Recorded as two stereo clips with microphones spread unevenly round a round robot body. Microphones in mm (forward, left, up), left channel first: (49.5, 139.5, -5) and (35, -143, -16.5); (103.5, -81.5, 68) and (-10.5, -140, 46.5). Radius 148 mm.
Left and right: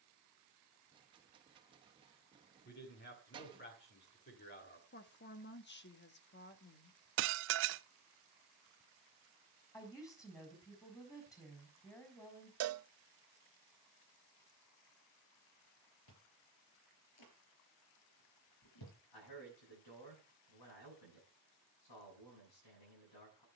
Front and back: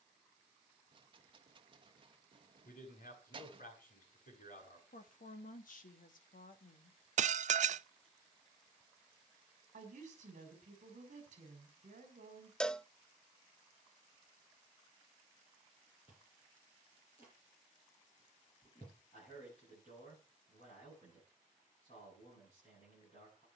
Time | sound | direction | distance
0.9 | a rattle | 160° right | 1.2 m
2.6 | a man speaking | 35° left | 7.5 m
4.9 | a woman speaking | 35° left | 1.6 m
7.2 | dishes clattering | 140° right | 0.5 m
9.7 | a woman speaking | 165° left | 3.5 m
12.6 | a cowbell | 65° right | 0.6 m
16.1 | chewing | 95° left | 5.5 m
19.1 | a man speaking | 95° left | 9 m